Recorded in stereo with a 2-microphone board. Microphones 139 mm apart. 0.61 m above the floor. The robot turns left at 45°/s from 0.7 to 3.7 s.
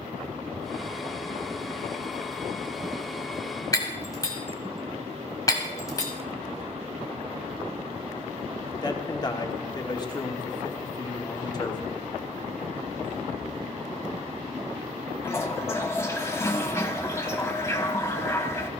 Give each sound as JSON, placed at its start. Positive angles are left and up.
{"t": 3.7, "sound": "breaking glass", "side_deg": 25, "distance_m": 2.0}
{"t": 8.8, "sound": "a man speaking", "side_deg": 30, "distance_m": 1.5}
{"t": 15.2, "sound": "a toilet flushing", "side_deg": 20, "distance_m": 1.3}